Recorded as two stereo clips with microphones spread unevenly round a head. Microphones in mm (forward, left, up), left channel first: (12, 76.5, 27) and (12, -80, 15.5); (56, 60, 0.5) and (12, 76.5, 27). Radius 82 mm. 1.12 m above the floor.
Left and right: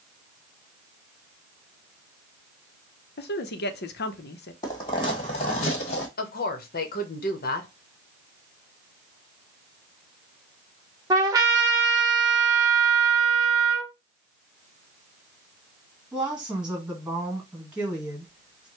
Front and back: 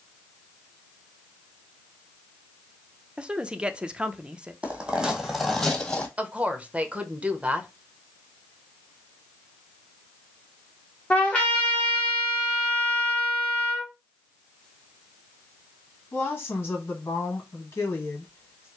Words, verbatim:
As soon as he gets his company, said... Of course, they couldn't do that. Blossoms of the balm of Gilead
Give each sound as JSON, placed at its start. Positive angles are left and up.
{"t": 3.2, "sound": "a woman speaking", "azimuth_deg": 75, "distance_m": 0.8}
{"t": 4.6, "sound": "footsteps", "azimuth_deg": 150, "distance_m": 1.7}
{"t": 6.2, "sound": "a woman speaking", "azimuth_deg": 80, "distance_m": 1.1}
{"t": 11.1, "sound": "a trumpet", "azimuth_deg": -140, "distance_m": 0.7}
{"t": 16.1, "sound": "a woman speaking", "azimuth_deg": -10, "distance_m": 1.9}